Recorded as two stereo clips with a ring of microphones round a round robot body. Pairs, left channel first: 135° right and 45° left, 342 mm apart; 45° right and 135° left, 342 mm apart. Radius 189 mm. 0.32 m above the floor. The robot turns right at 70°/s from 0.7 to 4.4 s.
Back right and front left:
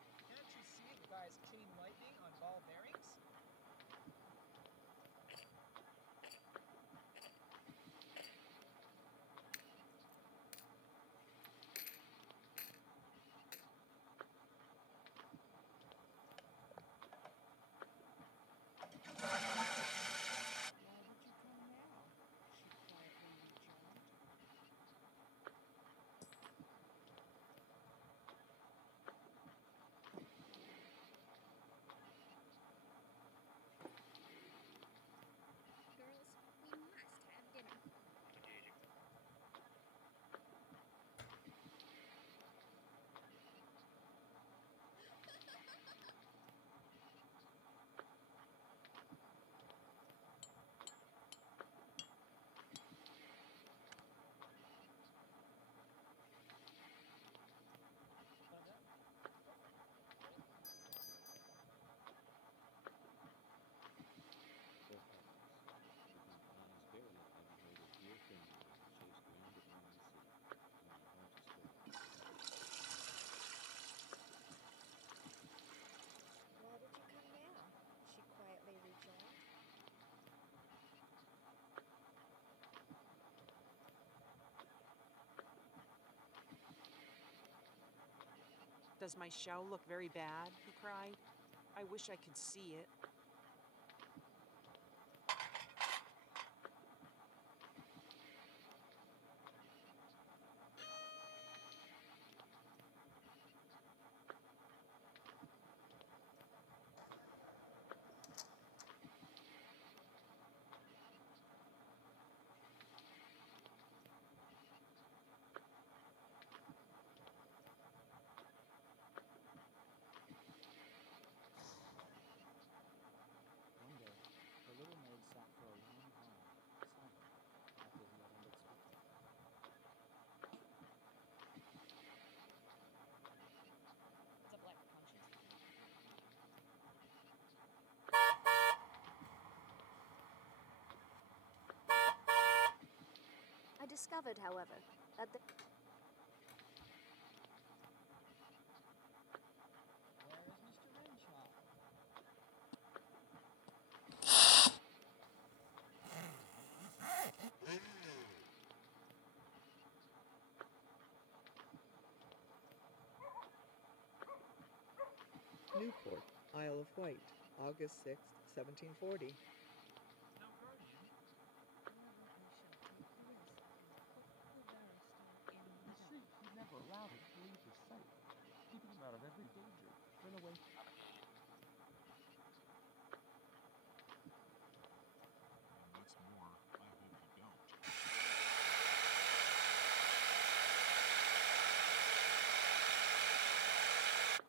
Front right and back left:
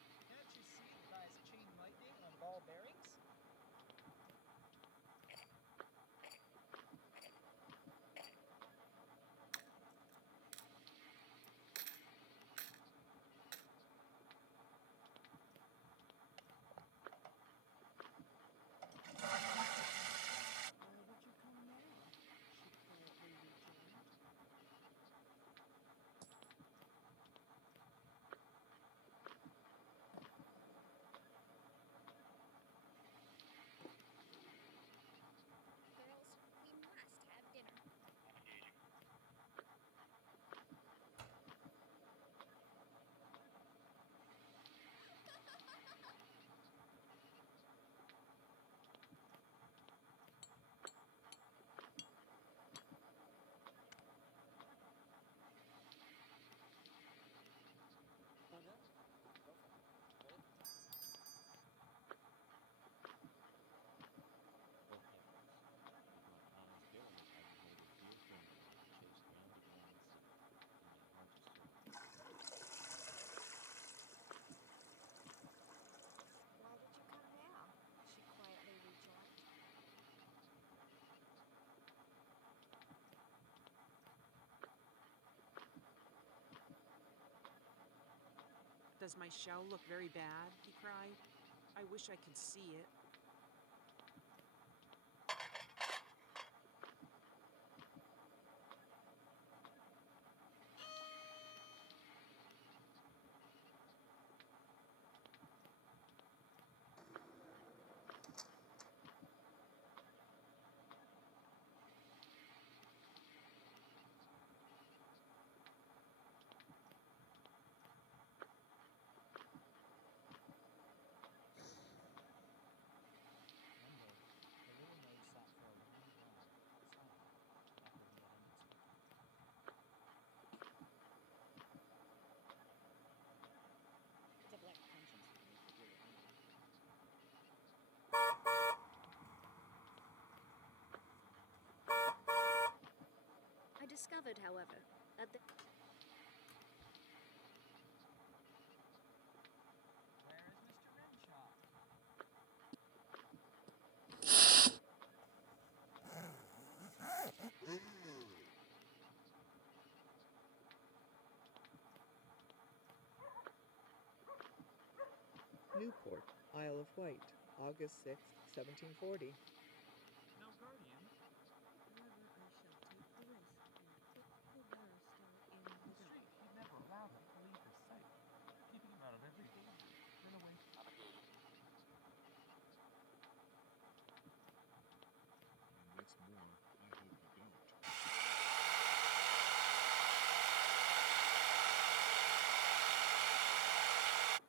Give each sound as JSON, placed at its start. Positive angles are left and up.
{"t": 0.3, "sound": "a woman speaking", "azimuth_deg": -90}
{"t": 5.3, "sound": "a rattle", "azimuth_deg": -85}
{"t": 9.5, "sound": "a dropped coin", "azimuth_deg": 160}
{"t": 16.4, "sound": "a toilet flushing", "azimuth_deg": 135}
{"t": 20.8, "sound": "a woman speaking", "azimuth_deg": -100}
{"t": 26.2, "sound": "a dropped coin", "azimuth_deg": 155}
{"t": 30.1, "sound": "a sliding door", "azimuth_deg": -25}
{"t": 33.8, "sound": "a sliding door", "azimuth_deg": -30}
{"t": 35.9, "sound": "a woman speaking", "azimuth_deg": 160}
{"t": 38.2, "sound": "a man speaking", "azimuth_deg": 165}
{"t": 41.2, "sound": "a door slam", "azimuth_deg": 170}
{"t": 45.0, "sound": "laughter", "azimuth_deg": -65}
{"t": 50.4, "sound": "hammering", "azimuth_deg": -110}
{"t": 53.9, "sound": "snoring", "azimuth_deg": -5}
{"t": 58.5, "sound": "a bicycle bell", "azimuth_deg": -135}
{"t": 60.6, "sound": "a doorbell", "azimuth_deg": 145}
{"t": 64.9, "sound": "a man speaking", "azimuth_deg": 165}
{"t": 71.9, "sound": "a toilet flushing", "azimuth_deg": 35}
{"t": 76.6, "sound": "a woman speaking", "azimuth_deg": 110}
{"t": 89.0, "sound": "a woman speaking", "azimuth_deg": 135}
{"t": 95.3, "sound": "dishes clattering", "azimuth_deg": 45}
{"t": 100.8, "sound": "a violin", "azimuth_deg": -75}
{"t": 107.0, "sound": "a door slam", "azimuth_deg": -135}
{"t": 121.5, "sound": "an explosion", "azimuth_deg": -105}
{"t": 123.8, "sound": "a man speaking", "azimuth_deg": -35}
{"t": 130.5, "sound": "a snare drum", "azimuth_deg": 0}
{"t": 134.4, "sound": "a man speaking", "azimuth_deg": -155}
{"t": 138.1, "sound": "a car horn", "azimuth_deg": 35}
{"t": 143.8, "sound": "a woman speaking", "azimuth_deg": -60}
{"t": 145.5, "sound": "a cupboard door", "azimuth_deg": -85}
{"t": 146.8, "sound": "a thud", "azimuth_deg": -25}
{"t": 150.2, "sound": "a man speaking", "azimuth_deg": -60}
{"t": 152.7, "sound": "a splash", "azimuth_deg": -160}
{"t": 155.2, "sound": "a zipper", "azimuth_deg": 35}
{"t": 157.6, "sound": "a blender", "azimuth_deg": -125}
{"t": 163.2, "sound": "a dog barking", "azimuth_deg": -95}
{"t": 165.7, "sound": "a woman speaking", "azimuth_deg": -90}
{"t": 170.4, "sound": "a man speaking", "azimuth_deg": 45}
{"t": 171.9, "sound": "a woman speaking", "azimuth_deg": -100}
{"t": 175.8, "sound": "a woman speaking", "azimuth_deg": -55}
{"t": 180.8, "sound": "a man speaking", "azimuth_deg": -150}
{"t": 185.8, "sound": "a man speaking", "azimuth_deg": -110}
{"t": 187.8, "sound": "a drill", "azimuth_deg": 105}